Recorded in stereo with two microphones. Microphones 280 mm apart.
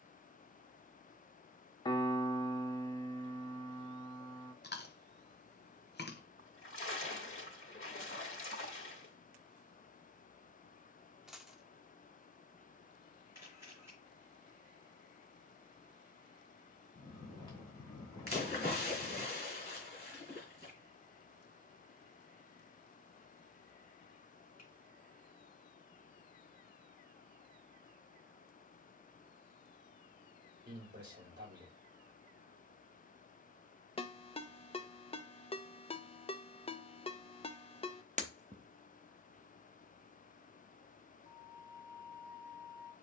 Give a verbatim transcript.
Impresentable.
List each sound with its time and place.
1.9 s a piano: 15° left (ahead or behind), 0.6 m
4.6 s chewing: 35° left (ahead or behind), 0.8 m
6.4 s a splash: 50° left (ahead or behind), 1.7 m
11.3 s a dropped coin: centre (ahead or behind), 0.7 m
13.3 s a camera shutter: 10° right (ahead or behind), 3.5 m
16.9 s snoring: 15° left (ahead or behind), 2.5 m
18.3 s a splash: 30° right (ahead or behind), 3.5 m
24.6 s a finger snap: 70° left (ahead or behind), 1.8 m
30.6 s a man speaking: 35° right (ahead or behind), 4.5 m
34.0 s a ringtone: 20° left (ahead or behind), 0.5 m
38.2 s breaking glass: 25° right (ahead or behind), 0.7 m
41.2 s a flute: 35° left (ahead or behind), 1.1 m